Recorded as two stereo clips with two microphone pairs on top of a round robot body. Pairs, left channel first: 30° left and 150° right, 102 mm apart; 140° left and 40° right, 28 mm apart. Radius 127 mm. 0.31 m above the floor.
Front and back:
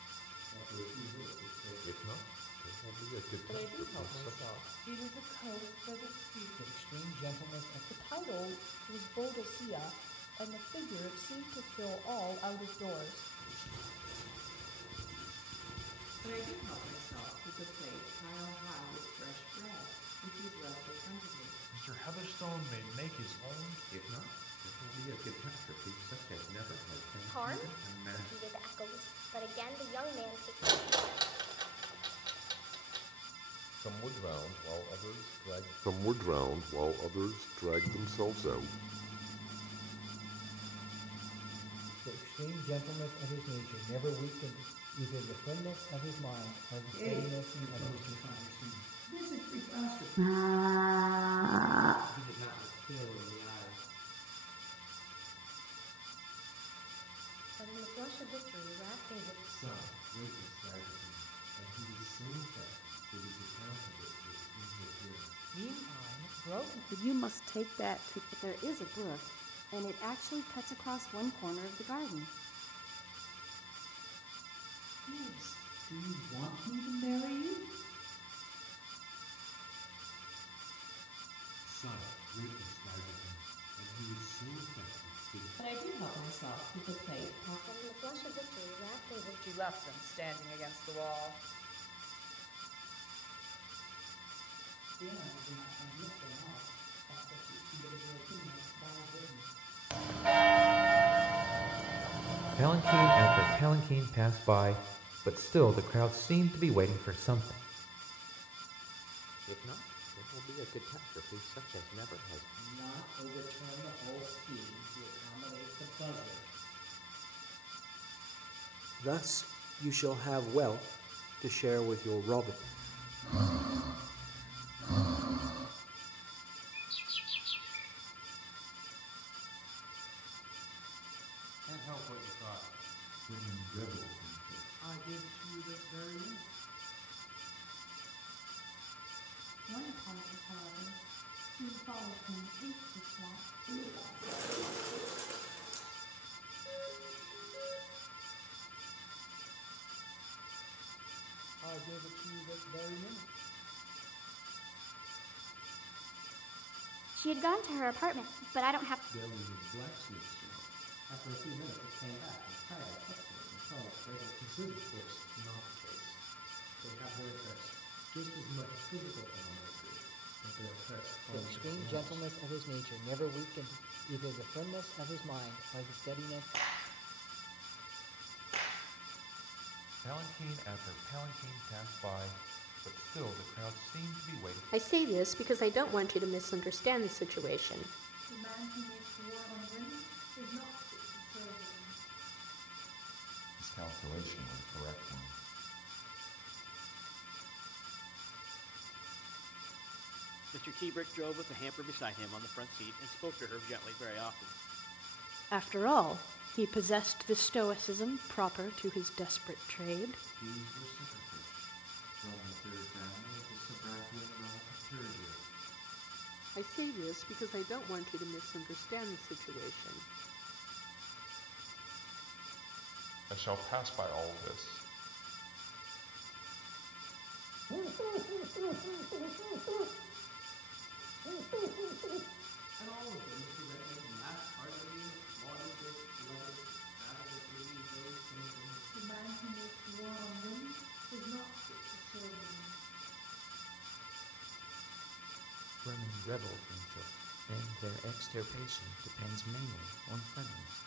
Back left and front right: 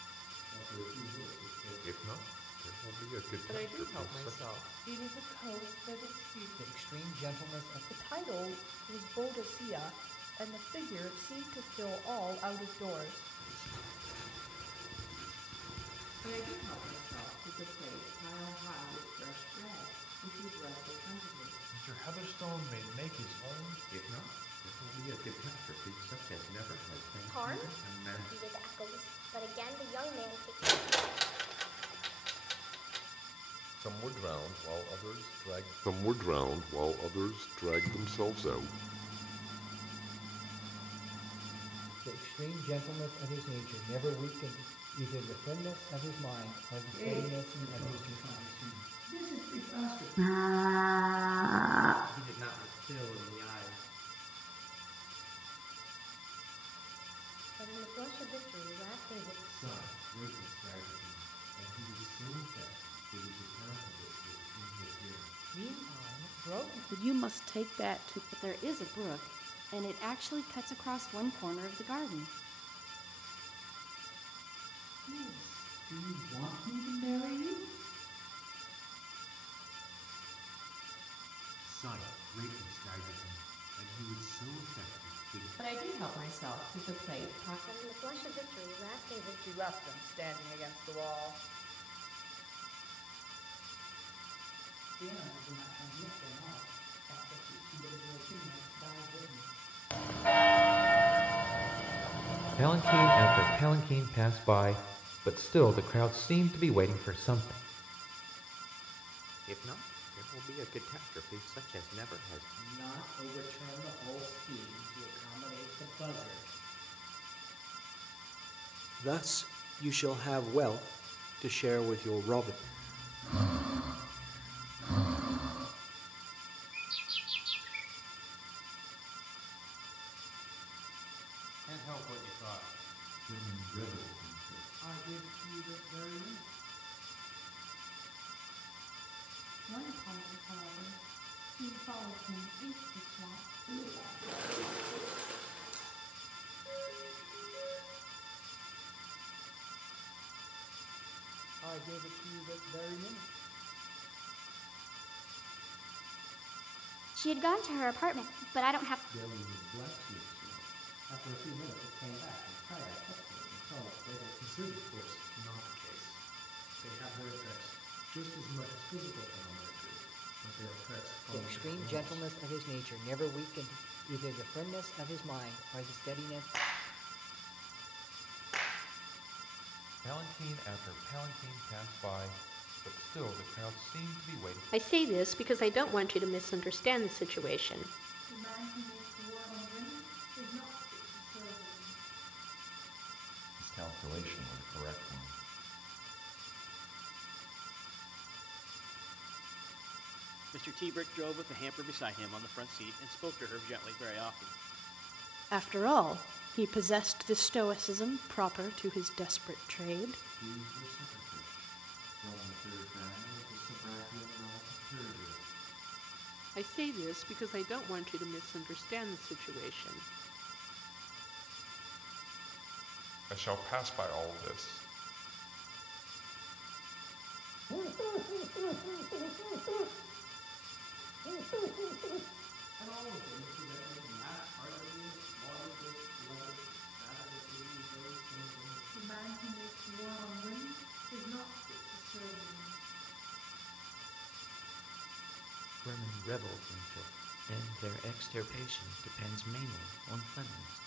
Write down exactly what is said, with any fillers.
If not, then probably a good but I do help myself. It is a code for the sea. The extreme gentleness of the title was Boadicea, and the figure seemed to fill all out of doors. But I do help myself with a plate piled high with fresh bread, which was left in front of me. Mister Heatherstone may make his own. If not, there will be a catastrophe such as never has been Harm? even imagined. Repeated the echoes, but again the young man picked up. Some were drowned while others dragged. Some were drowned while others dragged themselves out. The extreme gentleness of his nature never weakened either the firmness of his mind or the steadiness hey, of his your father soon. This is preposterous. He did not look Phil in the eye. But in the flush of victory, wrath gave way. Son greatly staggered him, and he was so vexed that his account of it was incoherent. Meantime, Broke. You must take that to. But there is a brook, and it actually cuts across one corner of the garden. Yes. Do you want me to marry you? Son greatly staggered him, and he was so affected that. But I did help myself with a plate packed. But in the flush of victory, wrath gave way. She left them standing against the wall. The animals did not transmit their knowledge. As such, two little girls Timonites died with me. Palanquin after palanquin passed by, but still the crowd seemed to be waiting for something. If not, there will be a catastrophe such as never has. Not overturn the whole scheme to accommodate the buzzard. Thus you shall have wealth to share with your robin. Can't help what you thought. Women rebels in filth. I gave it to you this very minute. One party, however, soon followed him into the swamp. I gave it to you this very minute. She had gone to her apartment, but I don't have. There was a blacksmith shop. After a few minutes, it came back and cried out upward in a tone of great. This is, of course, not the case. They have their effects just as much as physical phenomena do, but their effects follow. The extreme gentleness of his nature never weakened either the firmness of his mind or the steadiness. Palanquin after palanquin passed by, but still the crowd seemed to be waiting. I say this because I don't want you to misunderstand the situation. The man who makes war on women is not fit to serve women. His calculation was a correct one. Mister T-Brick drove with the hamper beside him on the front seat and spoke to her gently very often. After all, he possessed the stoicism proper to his desperate trade. These were suckerfish, from the third family of the Sabrachian Malaptergia. I say this because I don't want you to misunderstand the situation. I shall pass by all of this. And all of them, Mister Redmayne laughed heartily and applauded their clever, extravagant glee, though some of them were. The man who makes war on women is not fit to serve women. Women revel in filth, and their extirpation depends mainly on cleanliness.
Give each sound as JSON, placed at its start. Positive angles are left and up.
{"t": 0.5, "sound": "a man speaking", "azimuth_deg": -140, "distance_m": 9.5}
{"t": 1.8, "sound": "a man speaking", "azimuth_deg": 5, "distance_m": 2.5}
{"t": 3.5, "sound": "a woman speaking", "azimuth_deg": 30, "distance_m": 1.9}
{"t": 4.9, "sound": "a woman speaking", "azimuth_deg": 105, "distance_m": 2.5}
{"t": 6.6, "sound": "a man speaking", "azimuth_deg": 40, "distance_m": 2.5}
{"t": 7.9, "sound": "a woman speaking", "azimuth_deg": -10, "distance_m": 2.0}
{"t": 13.4, "sound": "writing", "azimuth_deg": -160, "distance_m": 5.5}
{"t": 16.2, "sound": "a woman speaking", "azimuth_deg": 115, "distance_m": 6.5}
{"t": 21.7, "sound": "a man speaking", "azimuth_deg": -75, "distance_m": 3.0}
{"t": 23.9, "sound": "a man speaking", "azimuth_deg": 140, "distance_m": 6.5}
{"t": 27.3, "sound": "a woman speaking", "azimuth_deg": -80, "distance_m": 2.5}
{"t": 30.6, "sound": "a rattle", "azimuth_deg": -135, "distance_m": 2.0}
{"t": 33.8, "sound": "a man speaking", "azimuth_deg": 65, "distance_m": 2.0}
{"t": 35.9, "sound": "a man speaking", "azimuth_deg": -150, "distance_m": 1.0}
{"t": 37.7, "sound": "a microwave", "azimuth_deg": 40, "distance_m": 3.5}
{"t": 42.0, "sound": "a man speaking", "azimuth_deg": 90, "distance_m": 2.5}
{"t": 46.9, "sound": "a man speaking", "azimuth_deg": -80, "distance_m": 8.0}
{"t": 50.2, "sound": "frying", "azimuth_deg": -110, "distance_m": 2.5}
{"t": 52.0, "sound": "a man speaking", "azimuth_deg": 65, "distance_m": 5.0}
{"t": 57.6, "sound": "a woman speaking", "azimuth_deg": 135, "distance_m": 2.5}
{"t": 59.4, "sound": "a man speaking", "azimuth_deg": -100, "distance_m": 8.5}
{"t": 65.5, "sound": "a woman speaking", "azimuth_deg": -75, "distance_m": 2.0}
{"t": 66.9, "sound": "a woman speaking", "azimuth_deg": -15, "distance_m": 0.9}
{"t": 68.3, "sound": "a woman speaking", "azimuth_deg": 50, "distance_m": 1.2}
{"t": 75.1, "sound": "a woman speaking", "azimuth_deg": -60, "distance_m": 8.0}
{"t": 81.6, "sound": "a man speaking", "azimuth_deg": 15, "distance_m": 5.0}
{"t": 85.6, "sound": "a woman speaking", "azimuth_deg": 40, "distance_m": 3.5}
{"t": 87.7, "sound": "a woman speaking", "azimuth_deg": -20, "distance_m": 2.5}
{"t": 89.4, "sound": "a woman speaking", "azimuth_deg": -60, "distance_m": 2.0}
{"t": 95.0, "sound": "a man speaking", "azimuth_deg": 180, "distance_m": 9.5}
{"t": 99.9, "sound": "a bell", "azimuth_deg": 135, "distance_m": 2.0}
{"t": 102.6, "sound": "a man speaking", "azimuth_deg": 150, "distance_m": 1.5}
{"t": 109.5, "sound": "a man speaking", "azimuth_deg": 25, "distance_m": 1.3}
{"t": 112.6, "sound": "a man speaking", "azimuth_deg": 170, "distance_m": 7.5}
{"t": 119.0, "sound": "a man speaking", "azimuth_deg": -145, "distance_m": 1.3}
{"t": 122.6, "sound": "breathing", "azimuth_deg": -95, "distance_m": 1.8}
{"t": 126.7, "sound": "a bird", "azimuth_deg": 20, "distance_m": 2.0}
{"t": 131.7, "sound": "a man speaking", "azimuth_deg": 155, "distance_m": 4.5}
{"t": 133.3, "sound": "a man speaking", "azimuth_deg": -80, "distance_m": 8.5}
{"t": 134.8, "sound": "a woman speaking", "azimuth_deg": -55, "distance_m": 5.0}
{"t": 139.7, "sound": "a woman speaking", "azimuth_deg": 105, "distance_m": 5.0}
{"t": 143.7, "sound": "a bird", "azimuth_deg": -90, "distance_m": 8.0}
{"t": 146.7, "sound": "a doorbell", "azimuth_deg": -60, "distance_m": 9.0}
{"t": 151.6, "sound": "a woman speaking", "azimuth_deg": 5, "distance_m": 1.8}
{"t": 157.2, "sound": "a woman speaking", "azimuth_deg": 160, "distance_m": 1.4}
{"t": 159.1, "sound": "a man speaking", "azimuth_deg": -50, "distance_m": 4.0}
{"t": 161.1, "sound": "a man speaking", "azimuth_deg": 130, "distance_m": 4.5}
{"t": 164.4, "sound": "a man speaking", "azimuth_deg": -110, "distance_m": 6.5}
{"t": 171.3, "sound": "a man speaking", "azimuth_deg": -165, "distance_m": 1.4}
{"t": 176.5, "sound": "a crack", "azimuth_deg": -130, "distance_m": 7.0}
{"t": 180.0, "sound": "a man speaking", "azimuth_deg": 145, "distance_m": 2.5}
{"t": 184.7, "sound": "a woman speaking", "azimuth_deg": 175, "distance_m": 1.2}
{"t": 188.3, "sound": "a woman speaking", "azimuth_deg": -80, "distance_m": 8.5}
{"t": 193.6, "sound": "a man speaking", "azimuth_deg": -15, "distance_m": 3.5}
{"t": 200.5, "sound": "a man speaking", "azimuth_deg": -35, "distance_m": 0.9}
{"t": 205.5, "sound": "a woman speaking", "azimuth_deg": -45, "distance_m": 0.9}
{"t": 210.4, "sound": "a man speaking", "azimuth_deg": -45, "distance_m": 6.5}
{"t": 216.6, "sound": "a woman speaking", "azimuth_deg": 50, "distance_m": 0.9}
{"t": 223.3, "sound": "a man speaking", "azimuth_deg": -130, "distance_m": 2.5}
{"t": 227.7, "sound": "a squeak", "azimuth_deg": 155, "distance_m": 2.0}
{"t": 232.8, "sound": "a woman speaking", "azimuth_deg": -75, "distance_m": 5.0}
{"t": 238.9, "sound": "a woman speaking", "azimuth_deg": -115, "distance_m": 7.0}
{"t": 245.8, "sound": "a man speaking", "azimuth_deg": 175, "distance_m": 1.9}